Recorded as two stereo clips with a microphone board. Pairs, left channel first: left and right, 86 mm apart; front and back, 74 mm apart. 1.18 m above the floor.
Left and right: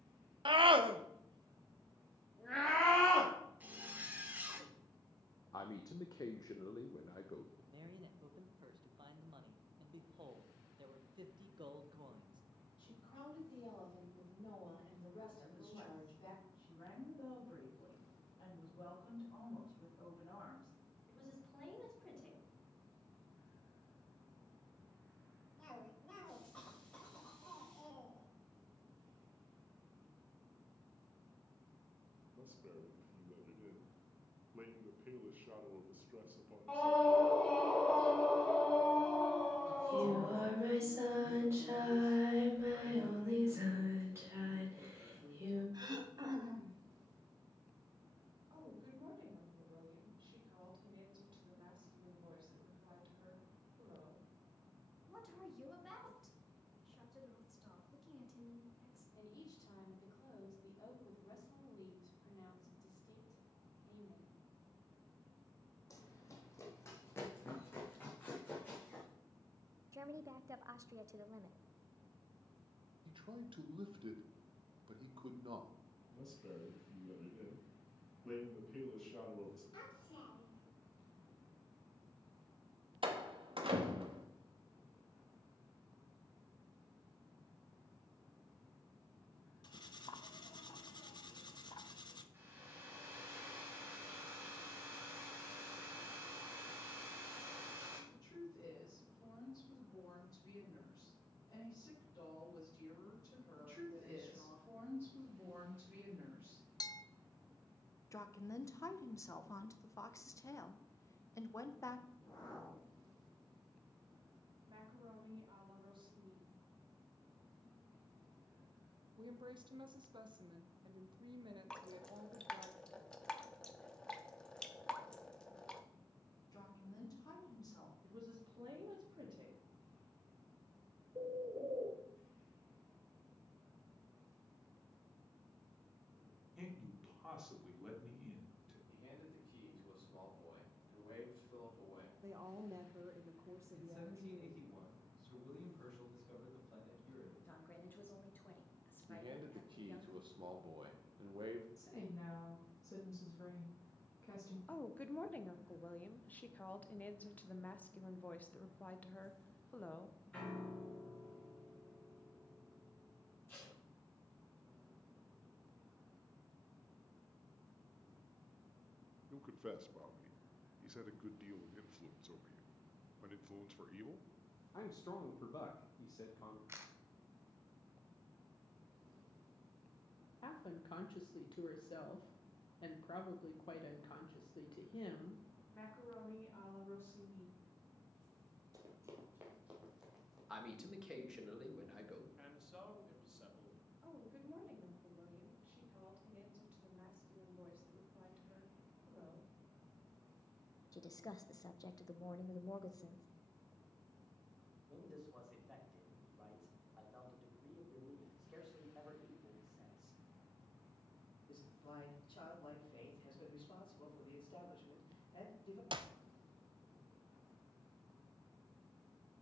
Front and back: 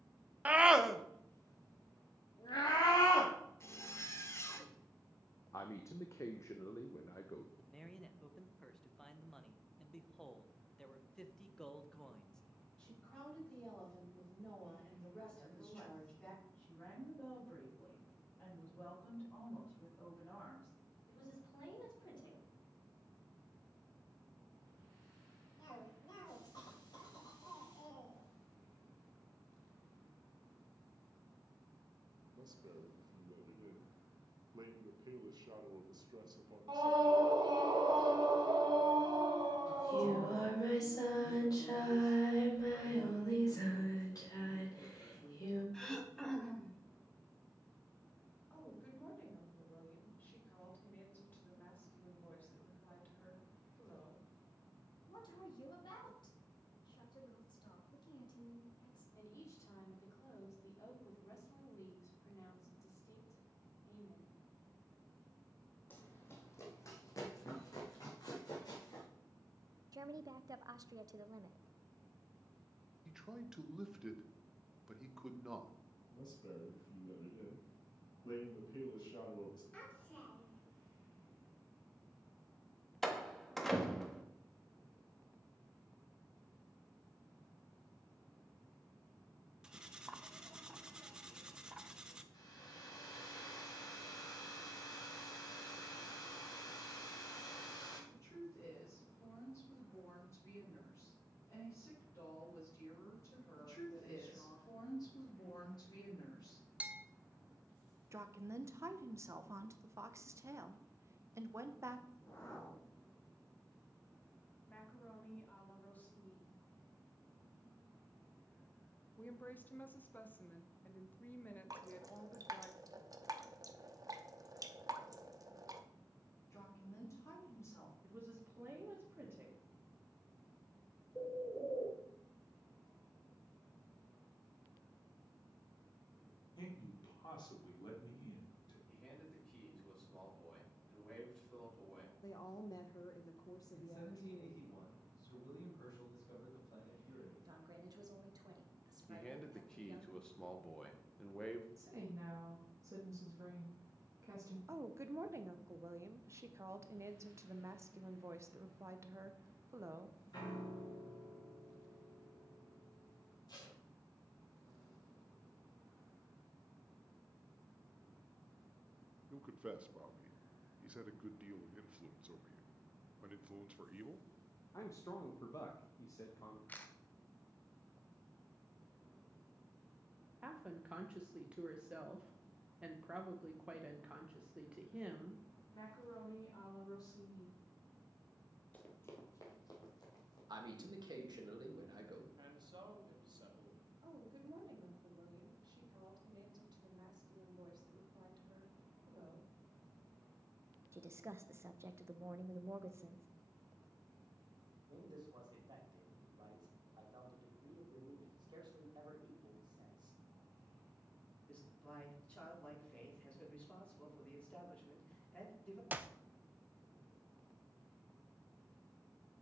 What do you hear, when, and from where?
0.5 s a scream: 110° right, 1.1 m; by 3.3 s 15° left, 1.9 m
3.6 s a zipper: 30° right, 1.0 m
5.5 s a man speaking: 45° left, 0.6 m
7.6 s a man speaking: 80° right, 0.8 m
12.8 s a woman speaking: 80° left, 5 m
15.3 s a woman speaking: 65° left, 4 m
21.1 s a woman speaking: 10° left, 4.5 m
25.6 s a cough: 10° left, 5.5 m
32.3 s a man speaking: 160° right, 1.4 m
36.7 s a scream: 170° left, 1.8 m
39.7 s singing: 30° right, 3.5 m
45.7 s throat clearing: 80° right, 1.2 m
48.5 s a woman speaking: 65° right, 4 m
55.1 s a woman speaking: straight ahead, 2.5 m
59.1 s a woman speaking: 45° left, 3 m
65.9 s running footsteps: 60° left, 1.8 m; by 69.1 s 20° left, 3.5 m
69.9 s a woman speaking: 145° right, 0.5 m
73.0 s a man speaking: 95° right, 1.0 m
76.1 s a man speaking: 5° left, 5 m
79.7 s a child speaking: 70° left, 3 m
83.0 s a door slam: 85° right, 1.3 m
89.6 s cutlery clinking: 105° left, 0.7 m
92.3 s a hair dryer: 30° right, 2.5 m
98.1 s a woman speaking: 50° left, 4 m
103.6 s a woman speaking: 15° right, 3 m
106.8 s a bell: 115° left, 0.5 m
108.1 s a woman speaking: 135° left, 0.8 m
112.1 s a whoosh: 50° left, 4.5 m
114.7 s a woman speaking: 70° right, 2 m
119.2 s a woman speaking: 65° right, 0.8 m
121.7 s dripping: 165° left, 0.8 m
126.5 s a woman speaking: 50° left, 2.5 m
128.0 s a woman speaking: 120° right, 1.7 m
131.2 s a bird: 60° right, 1.6 m
136.6 s a man speaking: 5° right, 3 m
138.9 s a man speaking: 75° left, 5 m
142.2 s a woman speaking: 35° right, 0.6 m
143.7 s a man speaking: 30° left, 5 m
147.4 s a woman speaking: 155° left, 1.9 m
149.1 s a man speaking: 80° right, 0.8 m
151.8 s a woman speaking: 135° left, 1.7 m
154.7 s a woman speaking: 155° left, 0.8 m
160.3 s a piano: 15° left, 4.5 m
163.5 s tape being pulled: 25° left, 5.5 m
169.3 s a man speaking: 150° right, 0.6 m
174.7 s a man speaking: 45° left, 0.9 m
176.7 s a camera shutter: 50° right, 1.0 m
180.4 s a woman speaking: 105° left, 0.8 m
185.7 s a woman speaking: 25° left, 3.5 m
188.7 s running footsteps: 65° right, 1.7 m; by 190.4 s straight ahead, 3 m
190.5 s a man speaking: 175° right, 2.0 m
192.4 s a man speaking: 175° right, 1.7 m
194.0 s a woman speaking: 165° right, 2.5 m
200.9 s a woman speaking: 130° left, 0.7 m
204.9 s a man speaking: 175° right, 3 m
211.5 s a man speaking: 75° left, 3 m
215.9 s a clap: 110° right, 0.5 m